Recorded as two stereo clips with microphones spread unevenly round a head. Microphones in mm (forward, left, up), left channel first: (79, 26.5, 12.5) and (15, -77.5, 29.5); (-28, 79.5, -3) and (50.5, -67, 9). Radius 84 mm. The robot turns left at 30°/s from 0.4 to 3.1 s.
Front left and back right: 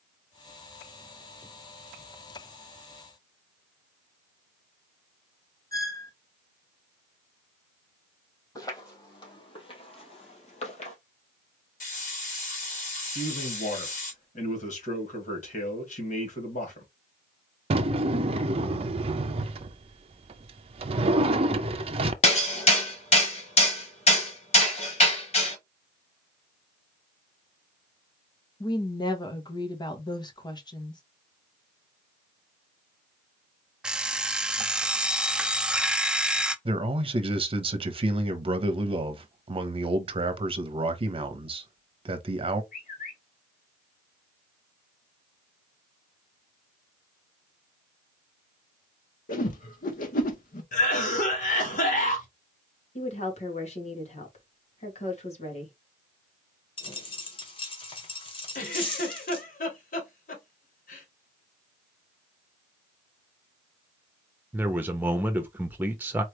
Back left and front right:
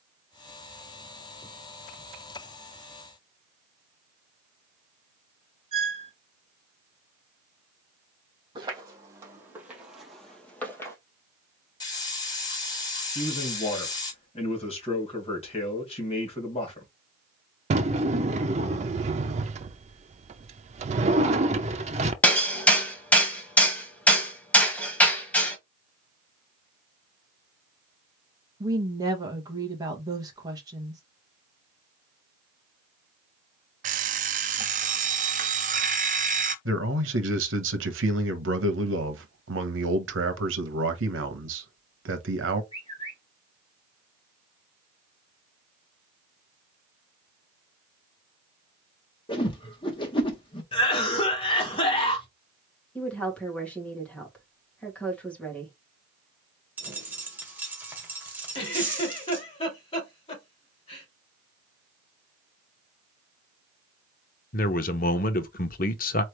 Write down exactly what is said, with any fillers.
Using water, and with a stroke of her tail, she made for the bottom. We never agreed about those questions. There always existed such a feeling of brotherly love among the old trappers of the Rocky Mountains that the owl He would help her where she needed help. Her coach was ready. There was a moment of complete silence.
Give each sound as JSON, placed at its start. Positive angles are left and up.
{"t": 5.7, "sound": "a squeak", "azimuth_deg": -5, "distance_m": 1.4}
{"t": 8.6, "sound": "footsteps", "azimuth_deg": 0, "distance_m": 2.5}
{"t": 11.8, "sound": "a hiss", "azimuth_deg": 55, "distance_m": 3.0}
{"t": 13.1, "sound": "a man speaking", "azimuth_deg": 65, "distance_m": 2.5}
{"t": 17.7, "sound": "a drawer", "azimuth_deg": -105, "distance_m": 0.5}
{"t": 22.2, "sound": "hammering", "azimuth_deg": 35, "distance_m": 1.6}
{"t": 28.6, "sound": "a woman speaking", "azimuth_deg": 10, "distance_m": 1.6}
{"t": 33.8, "sound": "an alarm clock", "azimuth_deg": -45, "distance_m": 0.6}
{"t": 36.6, "sound": "a man speaking", "azimuth_deg": -80, "distance_m": 1.1}
{"t": 42.7, "sound": "a bird", "azimuth_deg": 55, "distance_m": 2.0}
{"t": 49.3, "sound": "a whoosh", "azimuth_deg": 60, "distance_m": 1.2}
{"t": 50.7, "sound": "a cough", "azimuth_deg": 60, "distance_m": 1.9}
{"t": 53.0, "sound": "a woman speaking", "azimuth_deg": 35, "distance_m": 2.5}
{"t": 56.8, "sound": "a dropped coin", "azimuth_deg": 15, "distance_m": 1.7}
{"t": 58.5, "sound": "a giggle", "azimuth_deg": 60, "distance_m": 2.5}
{"t": 64.5, "sound": "a man speaking", "azimuth_deg": 160, "distance_m": 0.7}